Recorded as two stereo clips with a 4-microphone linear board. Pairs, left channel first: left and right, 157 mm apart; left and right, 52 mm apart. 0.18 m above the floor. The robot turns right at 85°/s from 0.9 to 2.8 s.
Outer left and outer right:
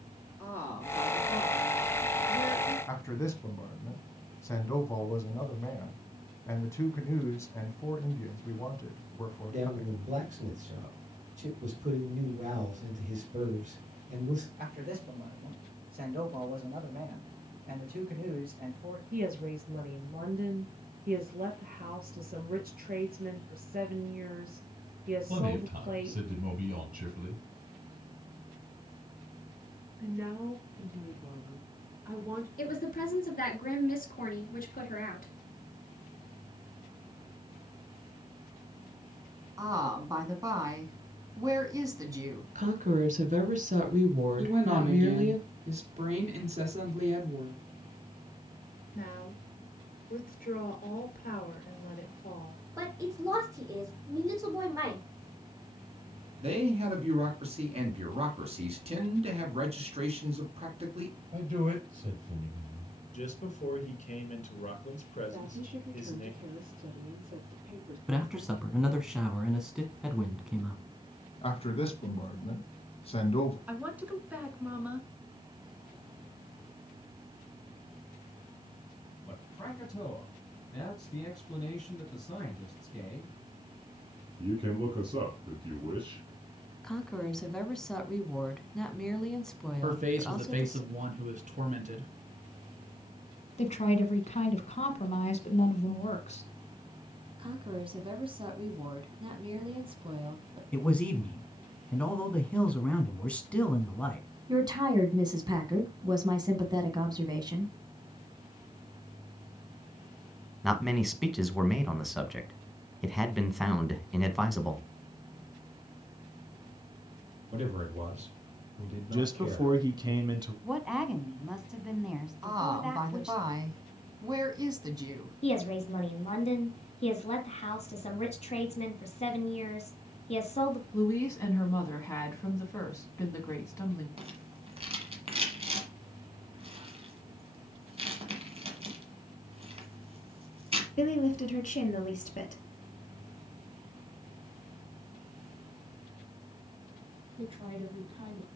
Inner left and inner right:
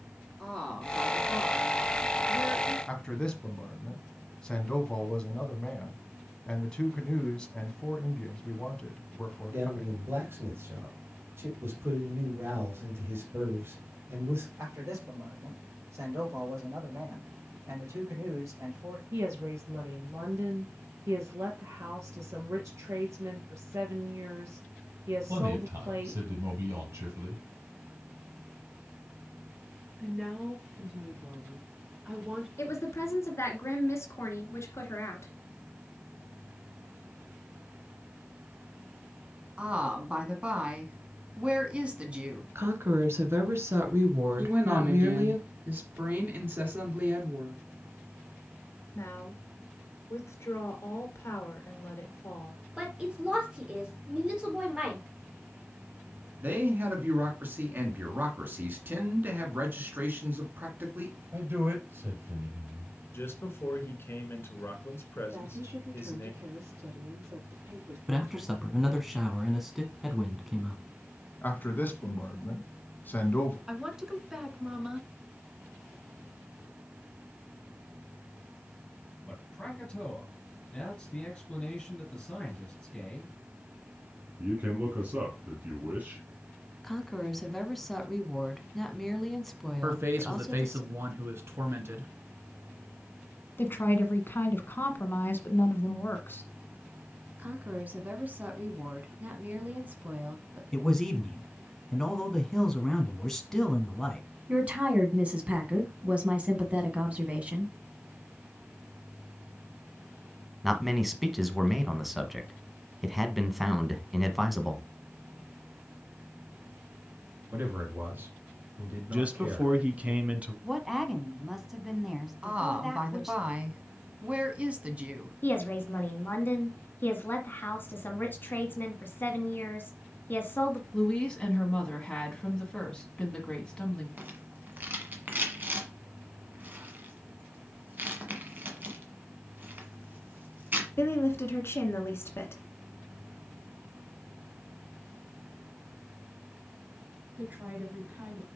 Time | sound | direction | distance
0.4 | a woman speaking | 15° left | 3.5 m
2.9 | a man speaking | 15° left (ahead or behind) | 1.2 m
9.5 | a man speaking | 50° right (ahead or behind) | 3.5 m
14.6 | a man speaking | 70° right (ahead or behind) | 4.5 m
19.1 | a woman speaking | 70° right (ahead or behind) | 3.5 m
25.3 | a man speaking | 65° right (ahead or behind) | 5 m
30.0 | a woman speaking | 15° right (ahead or behind) | 3 m
32.6 | a woman speaking | 60° left (ahead or behind) | 2 m
39.6 | a woman speaking | 20° right (ahead or behind) | 1.9 m
42.5 | a woman speaking | 55° right (ahead or behind) | 1.8 m
44.4 | a woman speaking | 45° right (ahead or behind) | 3 m
48.9 | a woman speaking | 65° left (ahead or behind) | 2 m
52.8 | a woman speaking | 20° right (ahead or behind) | 3 m
56.4 | a man speaking | 40° right (ahead or behind) | 2.5 m
61.3 | a man speaking | 50° right (ahead or behind) | 4 m
63.1 | a man speaking | 50° left (ahead or behind) | 2 m
65.3 | a woman speaking | 65° right (ahead or behind) | 4.5 m
68.1 | a man speaking | 5° right (ahead or behind) | 1.3 m
71.4 | a man speaking | 40° left (ahead or behind) | 2.0 m
73.7 | a woman speaking | 10° right (ahead or behind) | 1.7 m
79.3 | a man speaking | 20° left (ahead or behind) | 3.5 m
84.4 | a man speaking | 35° right (ahead or behind) | 2 m
86.8 | a woman speaking | 5° left (ahead or behind) | 1.2 m
89.8 | a man speaking | 55° right (ahead or behind) | 1.6 m
93.6 | a woman speaking | 45° left (ahead or behind) | 1.5 m
97.4 | a woman speaking | 35° right (ahead or behind) | 1.6 m
100.7 | a man speaking | 5° left (ahead or behind) | 1.4 m
104.5 | a woman speaking | 25° right (ahead or behind) | 1.6 m
110.6 | a man speaking | centre (ahead or behind) | 1.1 m
117.5 | a man speaking | 45° right (ahead or behind) | 2.5 m
119.1 | a man speaking | 25° right (ahead or behind) | 1.2 m
120.6 | a woman speaking | 5° right (ahead or behind) | 1.1 m
122.4 | a woman speaking | 25° right (ahead or behind) | 1.2 m
125.4 | a woman speaking | 40° left (ahead or behind) | 1.8 m
130.9 | a woman speaking | 15° left (ahead or behind) | 1.4 m
134.2 | a rattle | 40° right (ahead or behind) | 1.6 m
141.0 | a woman speaking | 55° left (ahead or behind) | 1.8 m
147.4 | a woman speaking | 35° right (ahead or behind) | 3 m